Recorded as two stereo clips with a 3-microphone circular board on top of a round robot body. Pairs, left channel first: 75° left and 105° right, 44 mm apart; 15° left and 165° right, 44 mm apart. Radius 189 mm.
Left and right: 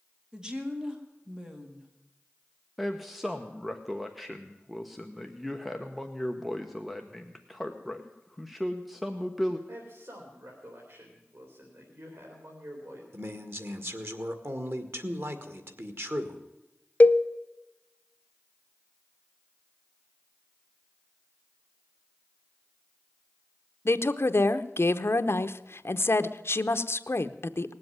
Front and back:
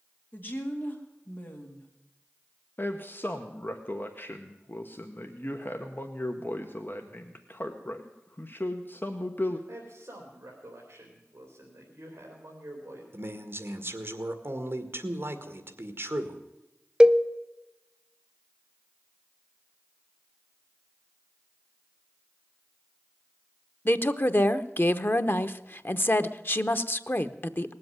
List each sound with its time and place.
0.3 s a woman speaking: 30° right, 2 m
2.8 s a man speaking: 20° right, 1.2 m
9.7 s a man speaking: 130° right, 3 m
13.1 s a man speaking: 130° right, 2 m
17.0 s a cowbell: 125° left, 0.7 m
23.9 s a woman speaking: 55° left, 1.0 m